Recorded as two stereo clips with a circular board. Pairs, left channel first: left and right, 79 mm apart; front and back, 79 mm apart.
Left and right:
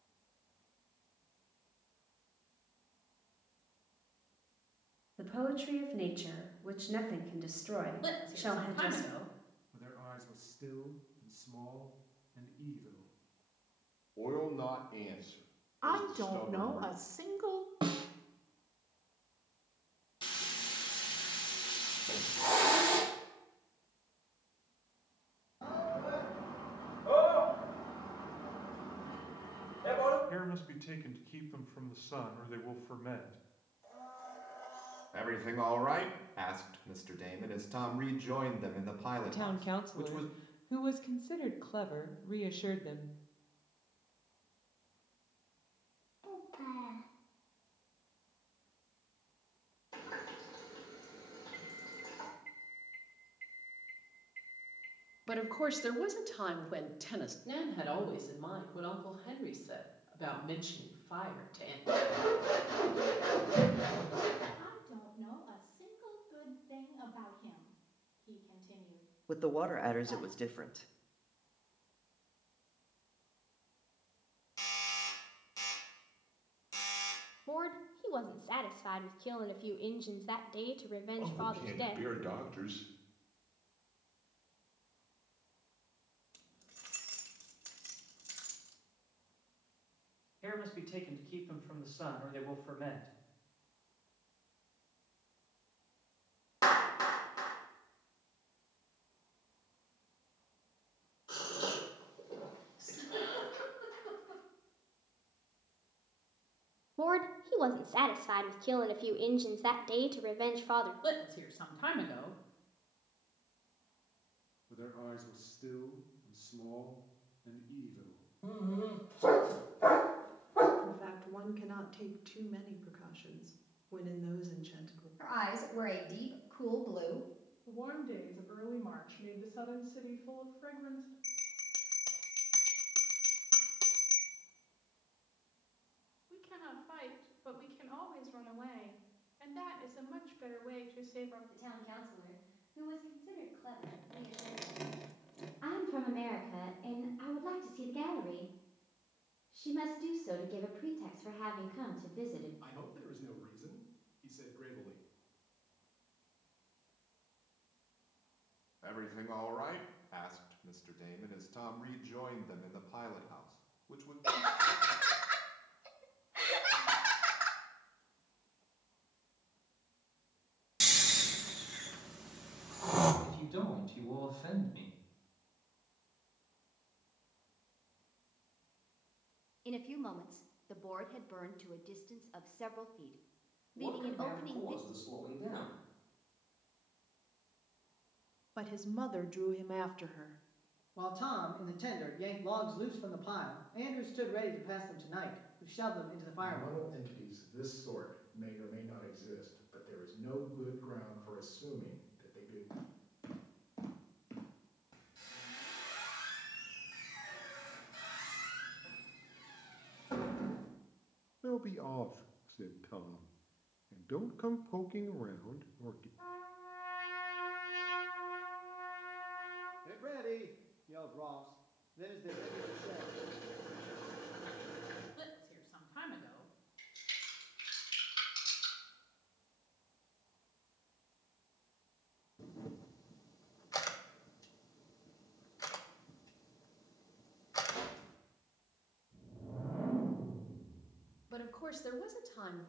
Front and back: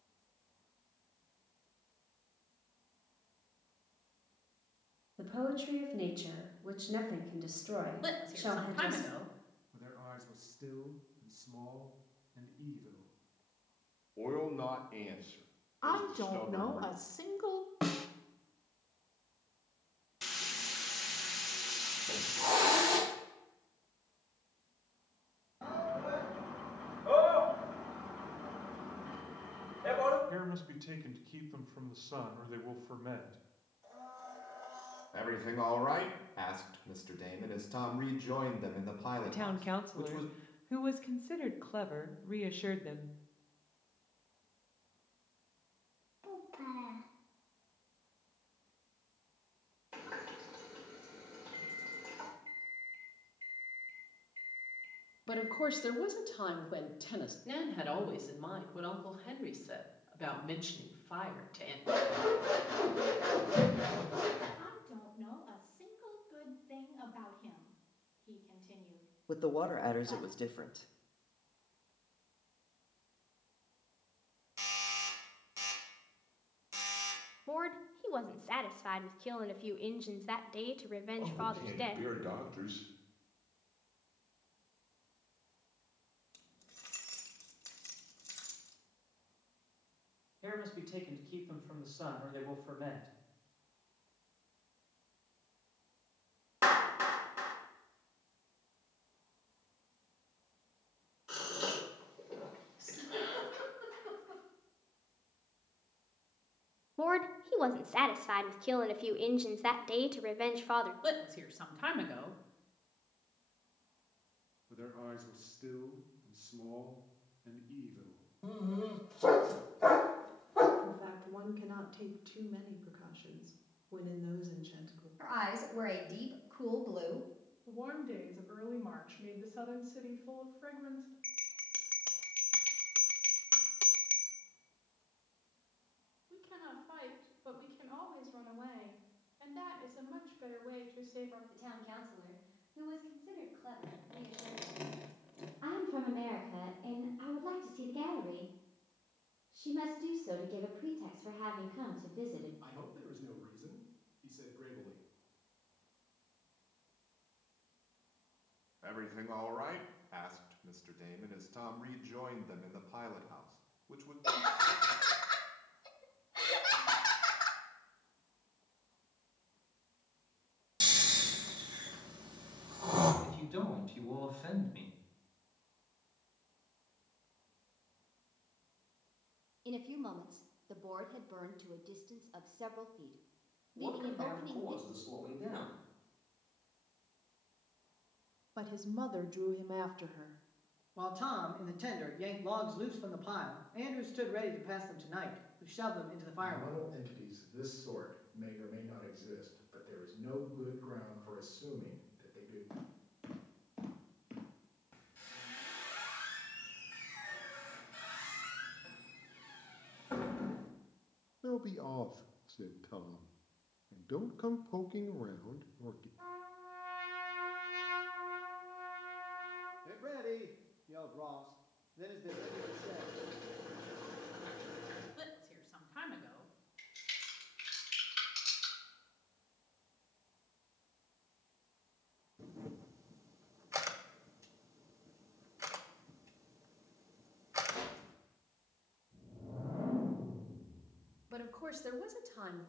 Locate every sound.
5.2 s a woman speaking: 160° right, 1.7 m
8.0 s a woman speaking: 90° left, 1.7 m
9.7 s a man speaking: 140° right, 1.2 m
14.2 s a man speaking: 70° left, 1.2 m
15.8 s a woman speaking: 35° right, 0.7 m
17.8 s a snare drum: 90° right, 0.7 m
20.2 s frying: 90° left, 1.0 m
22.0 s a hiss: 150° left, 3 m
25.6 s a shout: 105° left, 2.5 m
30.3 s a man speaking: 150° left, 0.9 m
33.8 s a blender: 140° left, 2.5 m
35.1 s a man speaking: 25° right, 0.9 m
39.2 s a woman speaking: 70° left, 0.7 m
46.2 s a child speaking: 130° left, 1.5 m
49.9 s a running tap: 115° left, 3 m
51.5 s a microwave: 165° right, 1.3 m
55.3 s a woman speaking: straight ahead, 0.8 m
57.5 s a woman speaking: 80° left, 1.9 m
61.9 s scissors: 120° left, 3.5 m
64.6 s a woman speaking: 80° left, 4 m
69.3 s a man speaking: 15° left, 0.6 m
74.6 s a doorbell: 130° left, 1.6 m
77.5 s a woman speaking: 80° left, 0.5 m
81.2 s a man speaking: 165° right, 1.8 m
86.3 s keys jangling: 40° right, 1.0 m
90.4 s a man speaking: 165° left, 2.5 m
96.6 s a clap: 125° left, 1.7 m
101.3 s a gasp: 95° left, 3.5 m
102.8 s a giggle: 115° left, 3.5 m
107.0 s a woman speaking: 100° right, 0.5 m
111.0 s a woman speaking: 105° left, 1.1 m
114.7 s a man speaking: 110° left, 2.0 m
118.4 s a dog barking: 80° left, 1.0 m
120.8 s a woman speaking: 170° right, 1.6 m
125.2 s a woman speaking: 135° left, 1.9 m
127.7 s a woman speaking: 110° left, 2.5 m
131.2 s a bell: 65° left, 0.6 m
136.3 s a woman speaking: 170° right, 2.0 m
141.5 s a woman speaking: 140° left, 4 m
143.8 s dripping: 175° left, 0.9 m
145.6 s a woman speaking: 160° left, 2 m
152.6 s a man speaking: 170° left, 2.5 m
158.8 s a man speaking: 130° left, 1.1 m
164.2 s laughter: 25° right, 0.8 m
170.8 s snoring: 175° right, 0.9 m
173.2 s a man speaking: 80° left, 2.5 m
179.7 s a woman speaking: 165° left, 0.6 m
183.8 s a man speaking: 115° left, 4.5 m
188.6 s a woman speaking: 170° right, 0.6 m
191.0 s a man speaking: 110° left, 1.7 m
196.4 s a man speaking: 135° left, 3 m
202.7 s footsteps: 105° left, 3 m; by 204.5 s 120° left, 1.9 m
204.9 s a squeak: 70° left, 1.9 m
211.4 s a man speaking: 30° left, 0.5 m
216.2 s a trumpet: 135° left, 3.5 m
219.8 s a man speaking: 140° right, 0.6 m
222.3 s boiling: 145° left, 2.5 m
225.2 s a woman speaking: 100° left, 1.7 m
226.8 s a crack: 90° left, 3 m
232.4 s a camera shutter: 130° left, 0.6 m
237.7 s a whoosh: 130° left, 2.5 m
239.1 s a whoosh: 160° left, 2.5 m
241.3 s a woman speaking: 130° left, 0.9 m